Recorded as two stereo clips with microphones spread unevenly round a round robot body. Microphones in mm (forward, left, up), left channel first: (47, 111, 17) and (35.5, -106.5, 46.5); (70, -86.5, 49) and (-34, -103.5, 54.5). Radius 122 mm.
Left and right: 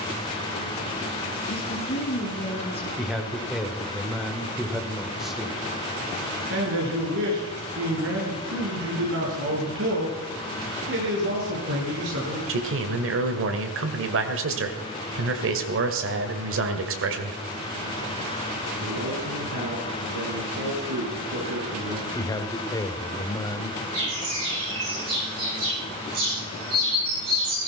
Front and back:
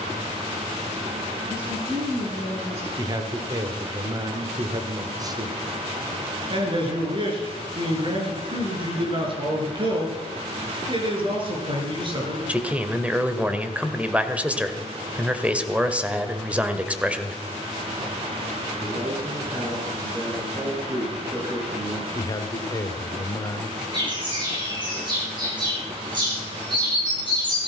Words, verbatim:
We have to pay the man who had not sinned. And as you'll get in gratitude, you do not follow the pill. It is also plain to do something. She came in the early morning accompanied by her sister, and her face wore a sad and resigned expression. We have to pay the man.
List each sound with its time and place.
1.5 s a woman speaking: 135° left, 4.5 m; by 2.9 s 150° left, 4.5 m
3.0 s a man speaking: 170° left, 1.7 m
6.5 s a man speaking: 135° right, 6 m
12.5 s a man speaking: 95° right, 2.0 m
18.8 s a man speaking: 115° right, 6.5 m
22.1 s a man speaking: 35° left, 1.7 m
23.9 s a bird: 130° right, 8.5 m